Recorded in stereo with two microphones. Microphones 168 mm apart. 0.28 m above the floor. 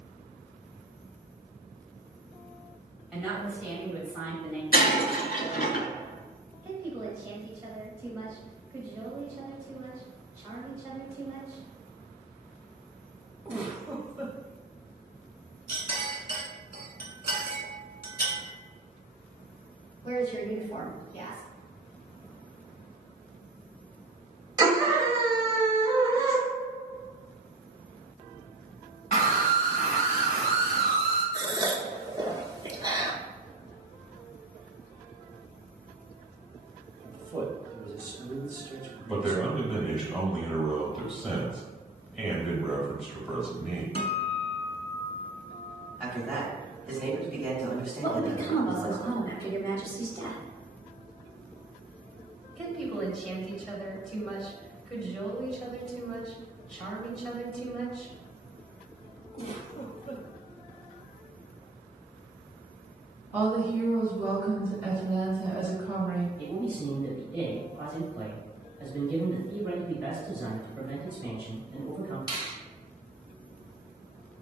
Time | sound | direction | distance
3.1 | a woman speaking | centre (ahead or behind) | 1.0 m
4.7 | breaking glass | 65° left (ahead or behind) | 0.5 m
6.6 | a woman speaking | 15° right (ahead or behind) | 1.3 m
13.4 | a giggle | 5° right (ahead or behind) | 1.0 m
15.7 | a clink | 70° left (ahead or behind) | 1.6 m
20.0 | a woman speaking | 35° left (ahead or behind) | 1.6 m
24.6 | a scream | 25° right (ahead or behind) | 0.9 m
29.1 | a scream | 35° left (ahead or behind) | 1.3 m
31.3 | a gasp | 25° right (ahead or behind) | 0.9 m
37.0 | a man speaking | 25° right (ahead or behind) | 1.0 m
39.1 | a man speaking | 5° right (ahead or behind) | 1.2 m
44.0 | a guitar | 35° left (ahead or behind) | 0.9 m
46.0 | a man speaking | 5° left (ahead or behind) | 1.3 m
48.0 | a woman speaking | 15° left (ahead or behind) | 0.9 m
52.6 | a woman speaking | 5° left (ahead or behind) | 1.0 m
59.3 | a giggle | 40° left (ahead or behind) | 0.6 m
63.3 | a woman speaking | 10° right (ahead or behind) | 1.0 m
66.4 | a man speaking | 10° right (ahead or behind) | 1.6 m
72.3 | a finger snap | 25° right (ahead or behind) | 1.0 m